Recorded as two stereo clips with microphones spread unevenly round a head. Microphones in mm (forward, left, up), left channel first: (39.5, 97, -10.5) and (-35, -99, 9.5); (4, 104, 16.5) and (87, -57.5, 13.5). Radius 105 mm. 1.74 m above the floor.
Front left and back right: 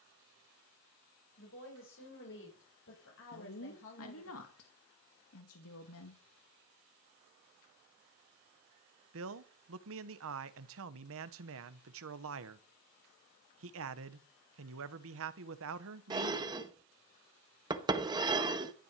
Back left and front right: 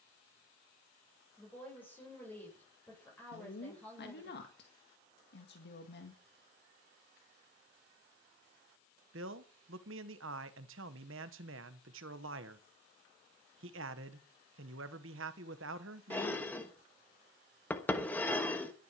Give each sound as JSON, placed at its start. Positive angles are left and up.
{"t": 1.4, "sound": "a woman speaking", "azimuth_deg": 35, "distance_m": 7.5}
{"t": 3.3, "sound": "a woman speaking", "azimuth_deg": 90, "distance_m": 2.0}
{"t": 9.1, "sound": "a man speaking", "azimuth_deg": -95, "distance_m": 1.2}
{"t": 16.1, "sound": "dishes clattering", "azimuth_deg": -165, "distance_m": 1.2}